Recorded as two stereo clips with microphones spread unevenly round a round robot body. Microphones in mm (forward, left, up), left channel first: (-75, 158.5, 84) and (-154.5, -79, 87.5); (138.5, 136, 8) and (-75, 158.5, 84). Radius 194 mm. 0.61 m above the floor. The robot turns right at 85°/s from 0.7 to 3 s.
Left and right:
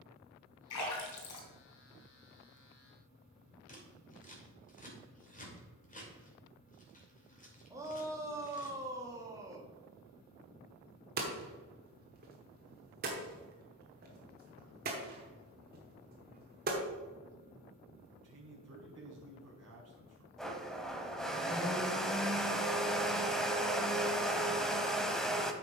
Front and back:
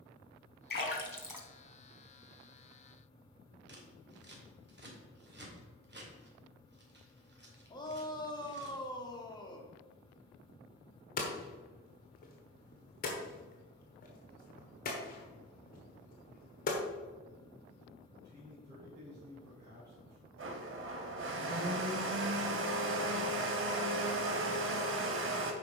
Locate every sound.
0.7 s a splash: 35° left, 3 m; by 2.6 s 170° right, 3 m
3.7 s scissors: 130° left, 2.5 m
7.7 s a shout: 35° right, 1.3 m
11.2 s hammering: 50° right, 1.1 m
18.1 s a man speaking: 125° right, 2.5 m
20.4 s a blender: 160° left, 1.1 m